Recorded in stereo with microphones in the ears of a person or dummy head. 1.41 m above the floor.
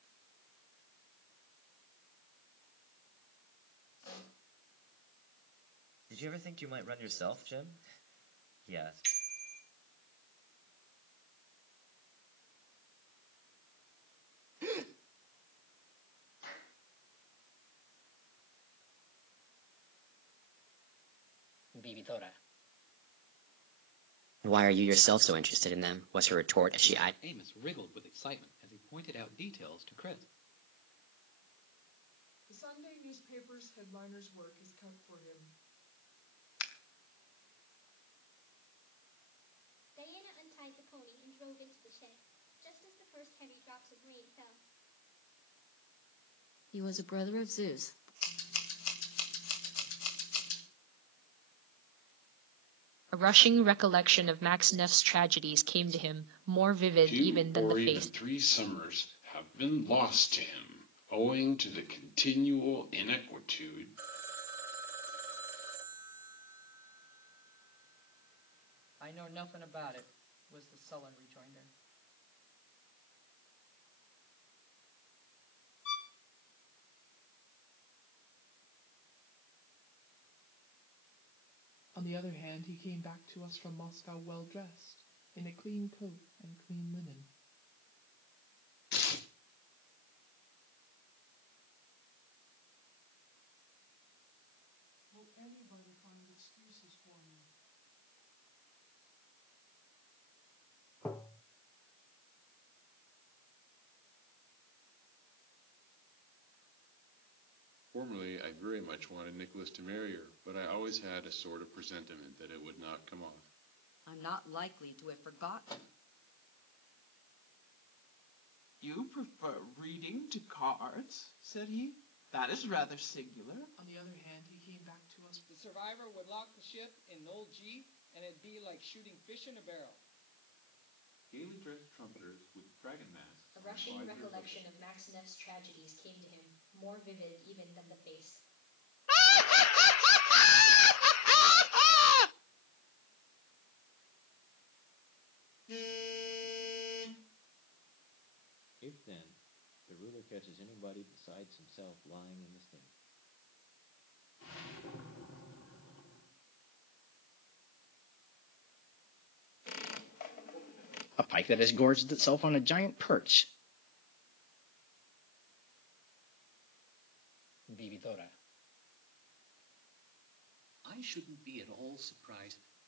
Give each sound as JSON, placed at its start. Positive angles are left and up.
{"t": 4.0, "sound": "a pop", "side_deg": 80, "distance_m": 7.0}
{"t": 6.1, "sound": "a man speaking", "side_deg": -60, "distance_m": 1.1}
{"t": 9.0, "sound": "a bicycle bell", "side_deg": 0, "distance_m": 5.0}
{"t": 14.6, "sound": "a gasp", "side_deg": -10, "distance_m": 1.8}
{"t": 16.4, "sound": "a clap", "side_deg": 50, "distance_m": 9.5}
{"t": 21.7, "sound": "a man speaking", "side_deg": 10, "distance_m": 1.0}
{"t": 24.4, "sound": "a man speaking", "side_deg": -60, "distance_m": 0.5}
{"t": 27.2, "sound": "a man speaking", "side_deg": 50, "distance_m": 1.9}
{"t": 32.5, "sound": "a woman speaking", "side_deg": 85, "distance_m": 6.5}
{"t": 36.6, "sound": "scissors", "side_deg": 75, "distance_m": 3.0}
{"t": 40.0, "sound": "a woman speaking", "side_deg": 20, "distance_m": 5.5}
{"t": 46.7, "sound": "a woman speaking", "side_deg": 65, "distance_m": 1.1}
{"t": 48.2, "sound": "scissors", "side_deg": 90, "distance_m": 6.5}
{"t": 53.1, "sound": "a woman speaking", "side_deg": -75, "distance_m": 0.6}
{"t": 57.1, "sound": "a man speaking", "side_deg": 50, "distance_m": 3.5}
{"t": 64.0, "sound": "a phone ringing", "side_deg": -5, "distance_m": 6.5}
{"t": 69.0, "sound": "a woman speaking", "side_deg": 5, "distance_m": 6.0}
{"t": 75.8, "sound": "a violin", "side_deg": 70, "distance_m": 3.5}
{"t": 82.0, "sound": "a woman speaking", "side_deg": 20, "distance_m": 2.0}
{"t": 88.9, "sound": "tearing paper", "side_deg": 60, "distance_m": 3.5}
{"t": 95.1, "sound": "a woman speaking", "side_deg": 75, "distance_m": 8.0}
{"t": 101.0, "sound": "tapping", "side_deg": 10, "distance_m": 0.7}
{"t": 107.9, "sound": "a man speaking", "side_deg": -55, "distance_m": 2.0}
{"t": 114.1, "sound": "a woman speaking", "side_deg": 85, "distance_m": 1.6}
{"t": 115.7, "sound": "a microwave", "side_deg": 25, "distance_m": 2.5}
{"t": 118.8, "sound": "a woman speaking", "side_deg": 75, "distance_m": 1.8}
{"t": 123.8, "sound": "a woman speaking", "side_deg": 80, "distance_m": 4.0}
{"t": 125.5, "sound": "a woman speaking", "side_deg": 35, "distance_m": 3.0}
{"t": 131.3, "sound": "a man speaking", "side_deg": 70, "distance_m": 3.5}
{"t": 133.6, "sound": "a woman speaking", "side_deg": 55, "distance_m": 8.0}
{"t": 139.1, "sound": "laughter", "side_deg": 80, "distance_m": 0.5}
{"t": 145.7, "sound": "a phone buzzing", "side_deg": 60, "distance_m": 5.0}
{"t": 148.8, "sound": "a man speaking", "side_deg": 45, "distance_m": 1.4}
{"t": 154.4, "sound": "a whoosh", "side_deg": 75, "distance_m": 4.5}
{"t": 159.7, "sound": "a squeak", "side_deg": 45, "distance_m": 1.3}
{"t": 161.2, "sound": "a man speaking", "side_deg": 45, "distance_m": 0.6}
{"t": 167.7, "sound": "a man speaking", "side_deg": 50, "distance_m": 0.7}
{"t": 170.8, "sound": "a man speaking", "side_deg": -45, "distance_m": 3.0}